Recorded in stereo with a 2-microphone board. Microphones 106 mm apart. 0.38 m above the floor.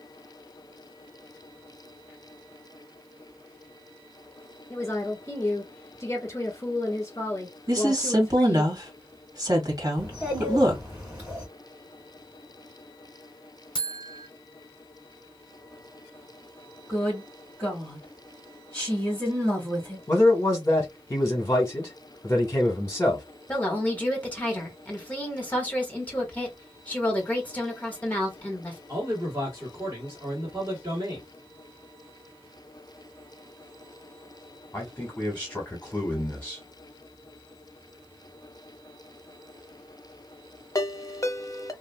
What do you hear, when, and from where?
4.7 s a woman speaking: 25° left (ahead or behind), 1.1 m
7.7 s a woman speaking: 40° right (ahead or behind), 1.9 m
10.0 s a child speaking: 15° right (ahead or behind), 2 m
13.8 s a buzzer: 55° left (ahead or behind), 0.6 m
16.9 s a woman speaking: 10° left (ahead or behind), 1.9 m
20.1 s a man speaking: 25° left (ahead or behind), 1.0 m
23.5 s a woman speaking: 15° left (ahead or behind), 1.2 m
28.9 s a man speaking: 30° right (ahead or behind), 1.6 m
34.7 s a man speaking: 15° left (ahead or behind), 1.5 m
40.8 s a ringtone: 30° left (ahead or behind), 0.7 m